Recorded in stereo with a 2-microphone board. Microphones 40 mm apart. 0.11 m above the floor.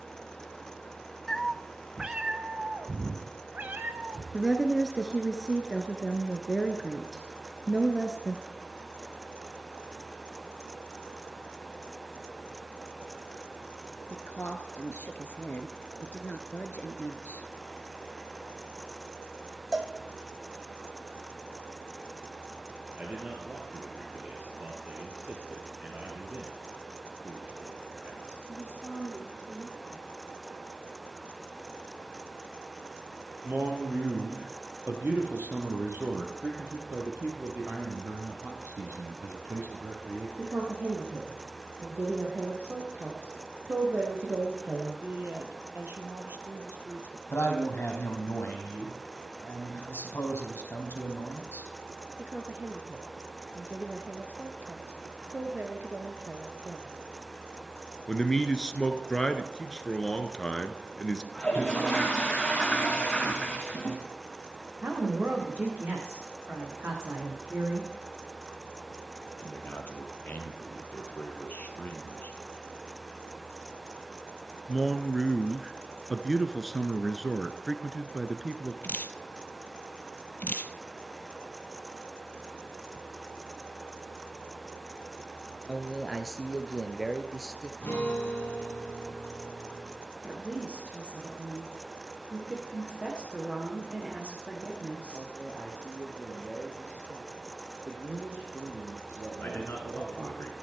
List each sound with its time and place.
1.3 s a cat meowing: 20° left (ahead or behind), 0.7 m; by 4.2 s 50° right (ahead or behind), 2.5 m
4.3 s a woman speaking: 5° right (ahead or behind), 1.5 m
14.1 s a woman speaking: 50° left (ahead or behind), 1.5 m
19.7 s a cowbell: 15° right (ahead or behind), 1.3 m
23.0 s a man speaking: 40° right (ahead or behind), 2.5 m
28.5 s a woman speaking: 65° left (ahead or behind), 3.5 m
33.4 s a man speaking: 65° right (ahead or behind), 4 m
40.4 s a woman speaking: 65° right (ahead or behind), 4.5 m
45.0 s a woman speaking: 60° right (ahead or behind), 2.5 m
47.3 s a man speaking: 75° left (ahead or behind), 4 m
52.2 s a woman speaking: 50° right (ahead or behind), 2 m
58.1 s a man speaking: 20° left (ahead or behind), 1.5 m
61.4 s a toilet flushing: 20° left (ahead or behind), 3.5 m
64.8 s a woman speaking: 70° right (ahead or behind), 6 m
69.4 s a man speaking: 50° left (ahead or behind), 2.5 m
74.7 s a man speaking: 5° left (ahead or behind), 1.1 m
78.8 s dripping: 50° left (ahead or behind), 0.8 m
85.7 s a man speaking: 5° right (ahead or behind), 1.5 m
87.8 s a guitar: 45° left (ahead or behind), 7 m
90.2 s a woman speaking: 35° right (ahead or behind), 6.5 m
95.1 s a man speaking: 45° right (ahead or behind), 3.5 m
99.4 s a man speaking: 60° left (ahead or behind), 8 m